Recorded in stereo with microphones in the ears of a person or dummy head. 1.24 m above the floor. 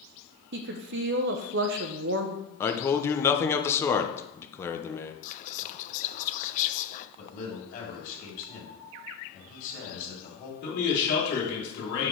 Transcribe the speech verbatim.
He could feel a flush of warm... I told you nothing of the sort, declared the maid. But little ever escapes him, and he says that the whole... It'll be a shelter against the rain.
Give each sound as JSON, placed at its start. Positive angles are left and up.
{"t": 0.5, "sound": "a woman speaking", "side_deg": -60, "distance_m": 0.7}
{"t": 2.6, "sound": "a man speaking", "side_deg": 15, "distance_m": 0.7}
{"t": 5.2, "sound": "whispering", "side_deg": 45, "distance_m": 0.6}
{"t": 7.2, "sound": "a man speaking", "side_deg": 50, "distance_m": 2.5}
{"t": 10.6, "sound": "a man speaking", "side_deg": 70, "distance_m": 3.0}